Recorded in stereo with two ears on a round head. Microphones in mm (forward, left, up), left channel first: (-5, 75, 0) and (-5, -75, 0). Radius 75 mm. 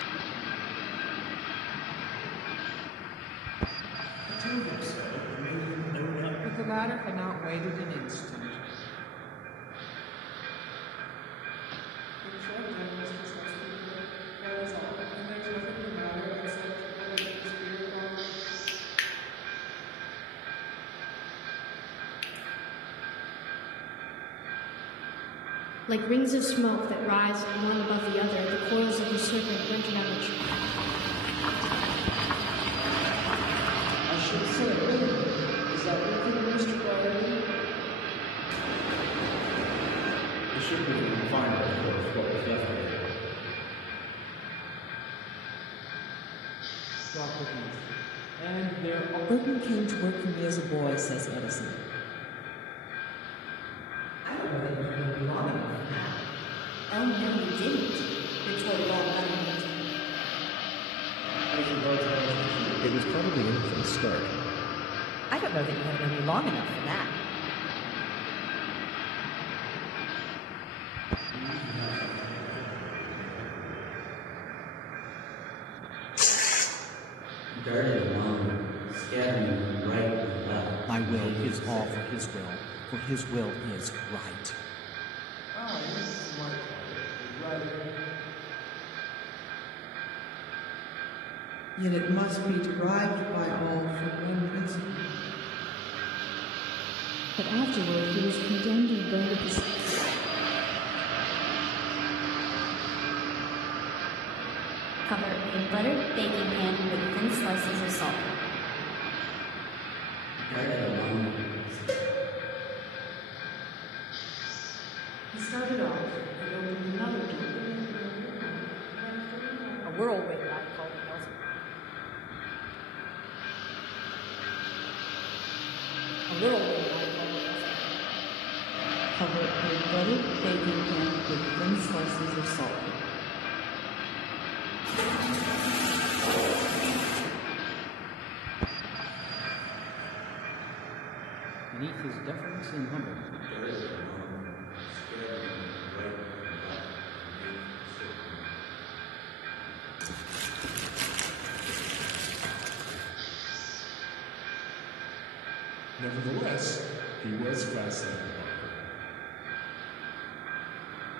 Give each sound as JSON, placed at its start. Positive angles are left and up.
{"t": 4.3, "sound": "a man speaking", "side_deg": 25, "distance_m": 1.8}
{"t": 6.4, "sound": "a woman speaking", "side_deg": -10, "distance_m": 0.8}
{"t": 12.2, "sound": "a woman speaking", "side_deg": -55, "distance_m": 2.0}
{"t": 17.2, "sound": "cutlery clinking", "side_deg": 70, "distance_m": 1.3}
{"t": 22.4, "sound": "a ringtone", "side_deg": -35, "distance_m": 3.0}
{"t": 25.9, "sound": "a woman speaking", "side_deg": 45, "distance_m": 0.8}
{"t": 30.4, "sound": "boiling", "side_deg": 10, "distance_m": 0.8}
{"t": 34.1, "sound": "a woman speaking", "side_deg": -35, "distance_m": 1.7}
{"t": 38.5, "sound": "a pop", "side_deg": 20, "distance_m": 4.5}
{"t": 40.5, "sound": "a man speaking", "side_deg": 45, "distance_m": 1.9}
{"t": 47.1, "sound": "a man speaking", "side_deg": 35, "distance_m": 1.0}
{"t": 49.3, "sound": "a woman speaking", "side_deg": 40, "distance_m": 0.8}
{"t": 54.2, "sound": "a man speaking", "side_deg": 60, "distance_m": 4.0}
{"t": 56.9, "sound": "a woman speaking", "side_deg": 40, "distance_m": 1.6}
{"t": 61.5, "sound": "a man speaking", "side_deg": -45, "distance_m": 1.4}
{"t": 62.8, "sound": "a man speaking", "side_deg": 50, "distance_m": 0.6}
{"t": 65.3, "sound": "a man speaking", "side_deg": 5, "distance_m": 0.8}
{"t": 71.3, "sound": "a man speaking", "side_deg": -45, "distance_m": 1.9}
{"t": 76.2, "sound": "tearing paper", "side_deg": 50, "distance_m": 0.5}
{"t": 77.5, "sound": "a man speaking", "side_deg": -65, "distance_m": 2.5}
{"t": 80.9, "sound": "a man speaking", "side_deg": 5, "distance_m": 0.5}
{"t": 85.5, "sound": "a man speaking", "side_deg": 25, "distance_m": 1.9}
{"t": 91.8, "sound": "a woman speaking", "side_deg": 60, "distance_m": 1.2}
{"t": 97.4, "sound": "a woman speaking", "side_deg": -30, "distance_m": 0.7}
{"t": 99.8, "sound": "a zipper", "side_deg": 45, "distance_m": 5.0}
{"t": 105.1, "sound": "a woman speaking", "side_deg": 0, "distance_m": 1.2}
{"t": 110.4, "sound": "a man speaking", "side_deg": 60, "distance_m": 3.0}
{"t": 111.9, "sound": "a cowbell", "side_deg": 0, "distance_m": 3.5}
{"t": 115.3, "sound": "a woman speaking", "side_deg": -5, "distance_m": 2.0}
{"t": 117.5, "sound": "a woman speaking", "side_deg": -50, "distance_m": 2.5}
{"t": 119.8, "sound": "a woman speaking", "side_deg": -15, "distance_m": 0.7}
{"t": 126.3, "sound": "a woman speaking", "side_deg": -40, "distance_m": 0.9}
{"t": 129.2, "sound": "a woman speaking", "side_deg": 30, "distance_m": 0.7}
{"t": 134.9, "sound": "a toilet flushing", "side_deg": 35, "distance_m": 1.4}
{"t": 136.2, "sound": "a pop", "side_deg": -15, "distance_m": 4.0}
{"t": 141.7, "sound": "a man speaking", "side_deg": -5, "distance_m": 0.6}
{"t": 143.3, "sound": "a man speaking", "side_deg": -70, "distance_m": 2.5}
{"t": 150.0, "sound": "crumpling", "side_deg": -45, "distance_m": 0.9}
{"t": 156.0, "sound": "a man speaking", "side_deg": -35, "distance_m": 1.5}